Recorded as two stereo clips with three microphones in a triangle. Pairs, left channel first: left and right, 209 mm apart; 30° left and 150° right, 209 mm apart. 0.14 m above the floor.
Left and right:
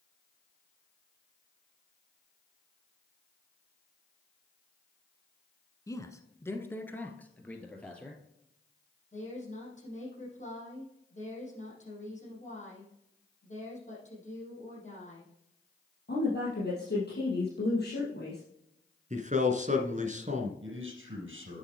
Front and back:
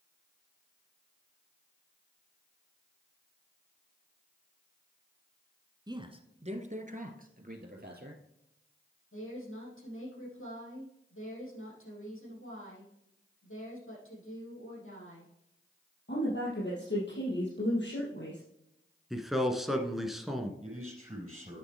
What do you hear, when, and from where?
5.9 s a man speaking: 155° left, 1.3 m; by 8.2 s 175° left, 3 m
9.1 s a woman speaking: 35° left, 6 m
16.1 s a woman speaking: 55° left, 4 m
19.1 s a man speaking: 60° right, 1.6 m
20.6 s a man speaking: 90° right, 4.5 m